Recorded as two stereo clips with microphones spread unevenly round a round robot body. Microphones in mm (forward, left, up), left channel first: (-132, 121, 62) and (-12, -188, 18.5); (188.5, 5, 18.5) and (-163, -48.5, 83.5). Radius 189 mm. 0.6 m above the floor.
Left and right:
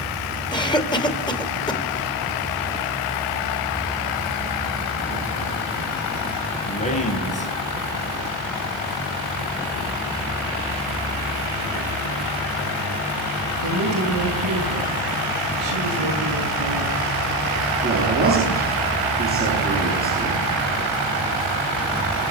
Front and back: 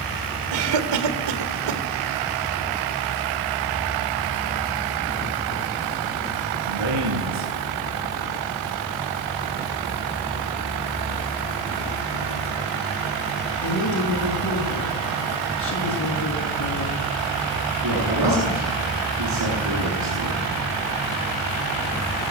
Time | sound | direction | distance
0.5 | a cough | 170° right | 1.9 m
6.7 | a man speaking | 175° left | 7 m
13.6 | a woman speaking | 45° right | 8.5 m
17.8 | a man speaking | 130° right | 9 m